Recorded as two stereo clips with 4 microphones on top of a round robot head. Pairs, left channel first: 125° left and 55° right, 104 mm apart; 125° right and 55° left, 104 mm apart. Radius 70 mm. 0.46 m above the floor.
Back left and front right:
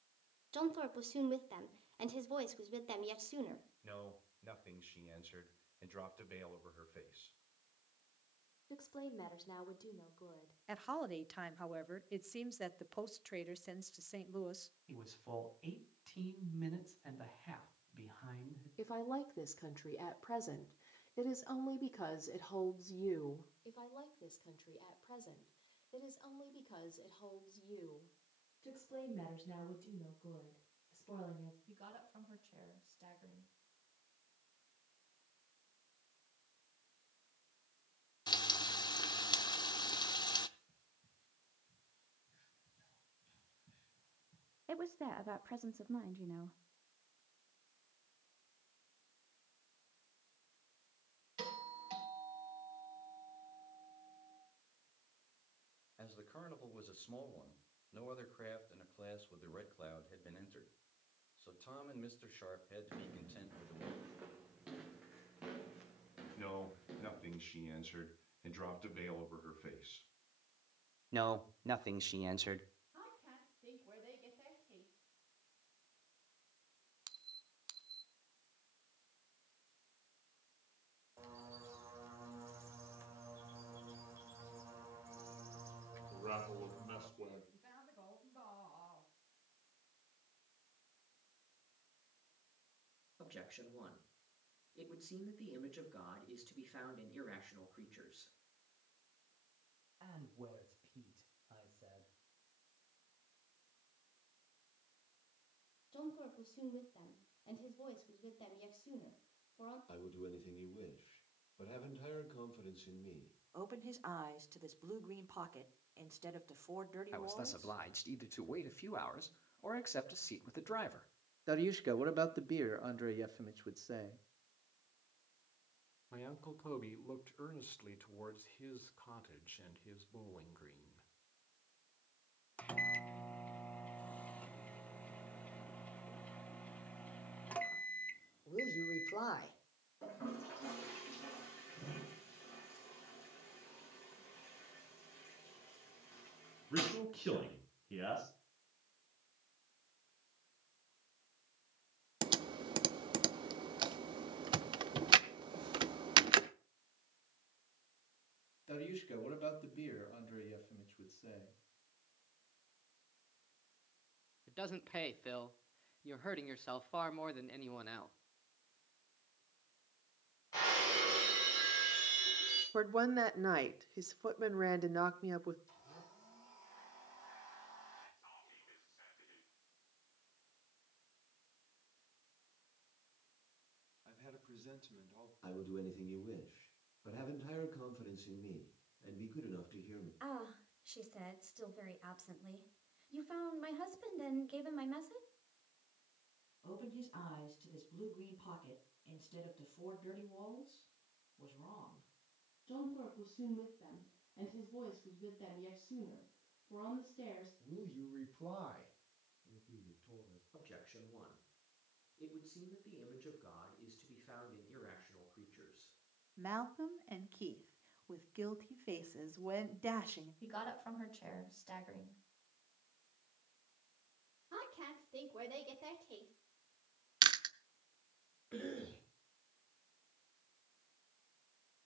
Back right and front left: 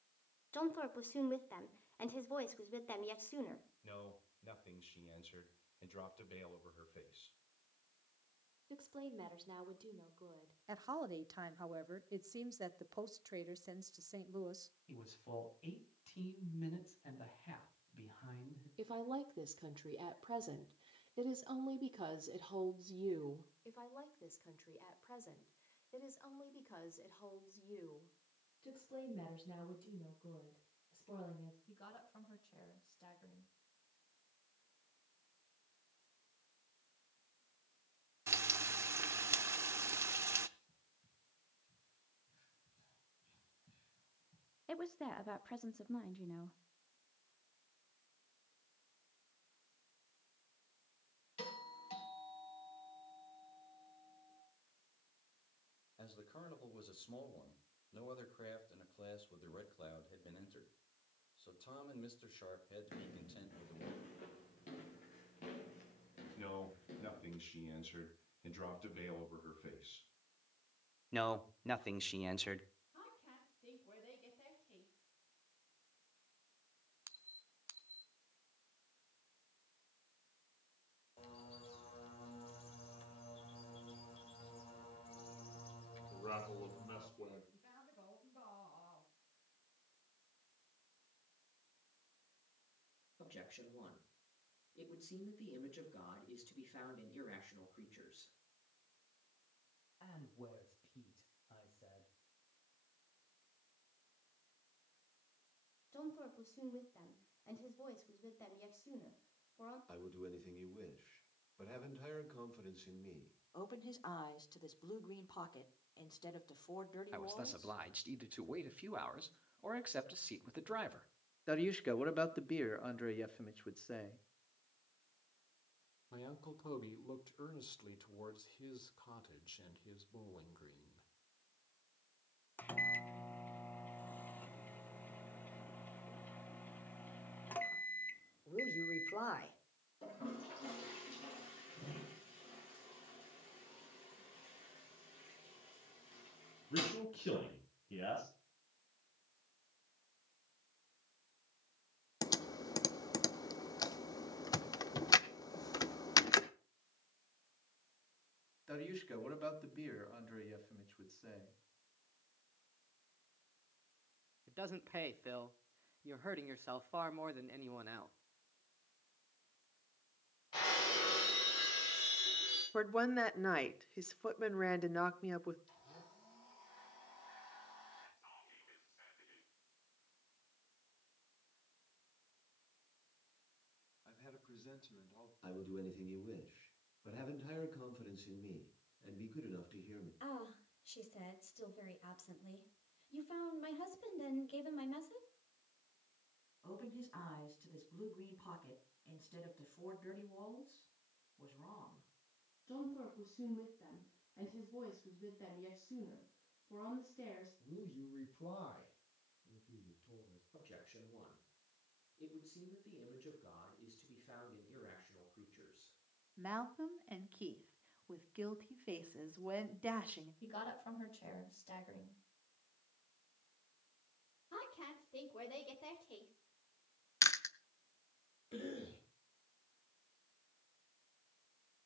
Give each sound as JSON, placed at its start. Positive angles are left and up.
{"t": 0.5, "sound": "a woman speaking", "azimuth_deg": -60, "distance_m": 1.5}
{"t": 3.8, "sound": "a man speaking", "azimuth_deg": -125, "distance_m": 2.5}
{"t": 8.7, "sound": "a woman speaking", "azimuth_deg": 85, "distance_m": 1.9}
{"t": 10.7, "sound": "a woman speaking", "azimuth_deg": 35, "distance_m": 0.8}
{"t": 14.9, "sound": "a man speaking", "azimuth_deg": -140, "distance_m": 4.0}
{"t": 18.8, "sound": "a woman speaking", "azimuth_deg": 70, "distance_m": 1.0}
{"t": 23.6, "sound": "a woman speaking", "azimuth_deg": 165, "distance_m": 1.6}
{"t": 28.6, "sound": "a woman speaking", "azimuth_deg": -170, "distance_m": 8.5}
{"t": 31.7, "sound": "a woman speaking", "azimuth_deg": -80, "distance_m": 3.0}
{"t": 38.3, "sound": "frying", "azimuth_deg": 110, "distance_m": 0.7}
{"t": 40.6, "sound": "whispering", "azimuth_deg": -170, "distance_m": 8.5}
{"t": 44.7, "sound": "a woman speaking", "azimuth_deg": -55, "distance_m": 0.8}
{"t": 51.4, "sound": "a doorbell", "azimuth_deg": -100, "distance_m": 5.5}
{"t": 56.0, "sound": "a man speaking", "azimuth_deg": -160, "distance_m": 2.5}
{"t": 62.9, "sound": "footsteps", "azimuth_deg": -125, "distance_m": 2.5}
{"t": 66.4, "sound": "a man speaking", "azimuth_deg": -155, "distance_m": 6.0}
{"t": 71.1, "sound": "a man speaking", "azimuth_deg": -40, "distance_m": 0.9}
{"t": 72.9, "sound": "a woman speaking", "azimuth_deg": -120, "distance_m": 4.0}
{"t": 77.1, "sound": "a squeak", "azimuth_deg": -10, "distance_m": 0.7}
{"t": 81.2, "sound": "a bird", "azimuth_deg": -115, "distance_m": 2.0}
{"t": 86.1, "sound": "a man speaking", "azimuth_deg": -85, "distance_m": 5.5}
{"t": 87.5, "sound": "a man speaking", "azimuth_deg": -140, "distance_m": 8.0}
{"t": 93.2, "sound": "a man speaking", "azimuth_deg": -145, "distance_m": 7.5}
{"t": 100.0, "sound": "a man speaking", "azimuth_deg": -95, "distance_m": 3.0}
{"t": 105.9, "sound": "a woman speaking", "azimuth_deg": 170, "distance_m": 1.9}
{"t": 109.9, "sound": "a man speaking", "azimuth_deg": 150, "distance_m": 2.5}
{"t": 113.5, "sound": "a woman speaking", "azimuth_deg": -105, "distance_m": 1.6}
{"t": 117.1, "sound": "a man speaking", "azimuth_deg": 110, "distance_m": 1.3}
{"t": 121.5, "sound": "a man speaking", "azimuth_deg": -55, "distance_m": 0.8}
{"t": 126.1, "sound": "a man speaking", "azimuth_deg": -165, "distance_m": 1.6}
{"t": 132.6, "sound": "a microwave", "azimuth_deg": -175, "distance_m": 0.6}
{"t": 138.5, "sound": "a man speaking", "azimuth_deg": 170, "distance_m": 2.0}
{"t": 140.0, "sound": "a toilet flushing", "azimuth_deg": -165, "distance_m": 8.0}
{"t": 146.7, "sound": "a man speaking", "azimuth_deg": -145, "distance_m": 7.0}
{"t": 152.2, "sound": "typing on a keyboard", "azimuth_deg": -80, "distance_m": 0.5}
{"t": 158.7, "sound": "a man speaking", "azimuth_deg": 150, "distance_m": 3.0}
{"t": 164.5, "sound": "a man speaking", "azimuth_deg": 65, "distance_m": 0.8}
{"t": 170.5, "sound": "breaking glass", "azimuth_deg": -175, "distance_m": 8.5}
{"t": 172.7, "sound": "a woman speaking", "azimuth_deg": -50, "distance_m": 0.9}
{"t": 175.7, "sound": "a blender", "azimuth_deg": -170, "distance_m": 8.0}
{"t": 178.2, "sound": "whispering", "azimuth_deg": 175, "distance_m": 2.0}
{"t": 184.1, "sound": "a man speaking", "azimuth_deg": -85, "distance_m": 4.0}
{"t": 185.4, "sound": "a man speaking", "azimuth_deg": -170, "distance_m": 5.5}
{"t": 190.2, "sound": "a woman speaking", "azimuth_deg": -135, "distance_m": 3.0}
{"t": 196.6, "sound": "a woman speaking", "azimuth_deg": 165, "distance_m": 8.5}
{"t": 202.7, "sound": "a woman speaking", "azimuth_deg": 170, "distance_m": 5.5}
{"t": 207.6, "sound": "a man speaking", "azimuth_deg": -140, "distance_m": 2.5}
{"t": 210.5, "sound": "a man speaking", "azimuth_deg": -155, "distance_m": 6.5}
{"t": 216.4, "sound": "a woman speaking", "azimuth_deg": -10, "distance_m": 1.4}
{"t": 220.4, "sound": "a woman speaking", "azimuth_deg": -150, "distance_m": 4.5}
{"t": 224.5, "sound": "a woman speaking", "azimuth_deg": -100, "distance_m": 2.5}
{"t": 227.2, "sound": "chewing", "azimuth_deg": -75, "distance_m": 0.8}
{"t": 228.5, "sound": "a cough", "azimuth_deg": -155, "distance_m": 3.0}